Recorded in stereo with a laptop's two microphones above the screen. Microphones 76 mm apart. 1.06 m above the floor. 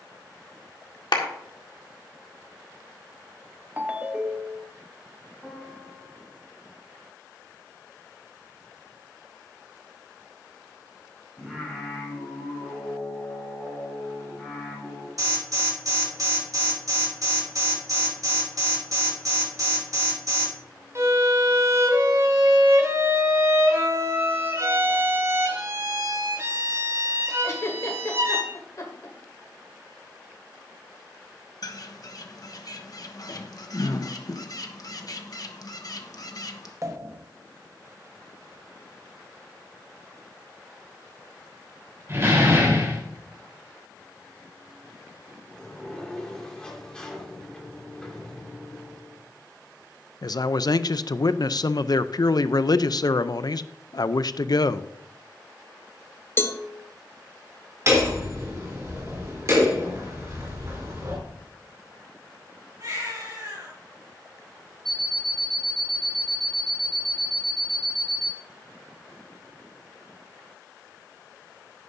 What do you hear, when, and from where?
1.1 s a clap: 75° left (ahead or behind), 1.7 m
3.8 s a ringtone: 20° right (ahead or behind), 1.0 m
5.4 s a piano: 15° right (ahead or behind), 3 m
11.4 s singing: centre (ahead or behind), 4 m
15.2 s an alarm: 55° right (ahead or behind), 5.5 m
20.9 s a violin: 40° right (ahead or behind), 2 m
27.4 s a giggle: 45° left (ahead or behind), 1.6 m
31.6 s a bird: 55° left (ahead or behind), 1.1 m
36.8 s a pop: 45° right (ahead or behind), 0.9 m
42.1 s a door slam: 35° right (ahead or behind), 4 m
45.5 s a sliding door: 10° left (ahead or behind), 2.5 m
50.2 s a man speaking: 60° left (ahead or behind), 0.5 m
56.4 s a cowbell: 30° left (ahead or behind), 0.6 m
57.9 s hammering: 40° right (ahead or behind), 3.5 m
62.8 s a baby crying: 50° right (ahead or behind), 5.5 m
64.8 s an alarm clock: 60° right (ahead or behind), 1.0 m